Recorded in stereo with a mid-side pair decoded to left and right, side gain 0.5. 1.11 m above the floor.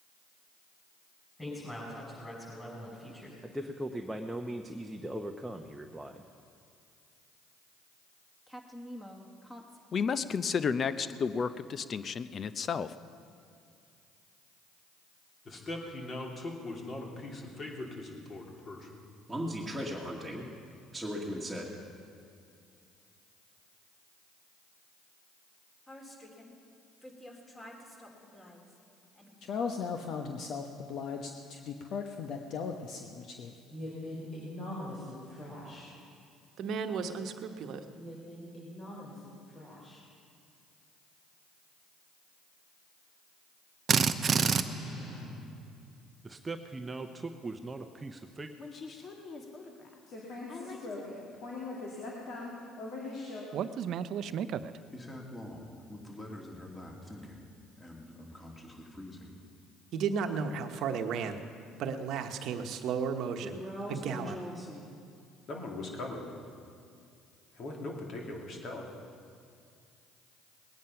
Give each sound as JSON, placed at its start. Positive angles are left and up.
{"t": 1.4, "sound": "a man speaking", "azimuth_deg": 10, "distance_m": 6.0}
{"t": 3.4, "sound": "a man speaking", "azimuth_deg": -5, "distance_m": 0.9}
{"t": 8.5, "sound": "a woman speaking", "azimuth_deg": 10, "distance_m": 2.5}
{"t": 9.9, "sound": "a man speaking", "azimuth_deg": 40, "distance_m": 0.6}
{"t": 15.4, "sound": "a man speaking", "azimuth_deg": 35, "distance_m": 3.0}
{"t": 19.3, "sound": "a man speaking", "azimuth_deg": -5, "distance_m": 2.0}
{"t": 25.9, "sound": "a woman speaking", "azimuth_deg": 25, "distance_m": 3.5}
{"t": 29.4, "sound": "a man speaking", "azimuth_deg": 60, "distance_m": 1.0}
{"t": 33.7, "sound": "a woman speaking", "azimuth_deg": 55, "distance_m": 4.5}
{"t": 36.6, "sound": "a woman speaking", "azimuth_deg": -60, "distance_m": 1.1}
{"t": 38.0, "sound": "a woman speaking", "azimuth_deg": 45, "distance_m": 3.5}
{"t": 43.9, "sound": "a drill", "azimuth_deg": -40, "distance_m": 0.7}
{"t": 46.2, "sound": "a man speaking", "azimuth_deg": -25, "distance_m": 0.8}
{"t": 48.6, "sound": "a woman speaking", "azimuth_deg": 40, "distance_m": 1.9}
{"t": 50.1, "sound": "a woman speaking", "azimuth_deg": 70, "distance_m": 2.5}
{"t": 53.5, "sound": "a man speaking", "azimuth_deg": -65, "distance_m": 0.6}
{"t": 54.9, "sound": "a man speaking", "azimuth_deg": 20, "distance_m": 3.0}
{"t": 59.9, "sound": "a man speaking", "azimuth_deg": -65, "distance_m": 1.1}
{"t": 63.4, "sound": "a woman speaking", "azimuth_deg": 15, "distance_m": 3.0}
{"t": 65.5, "sound": "a man speaking", "azimuth_deg": 55, "distance_m": 3.0}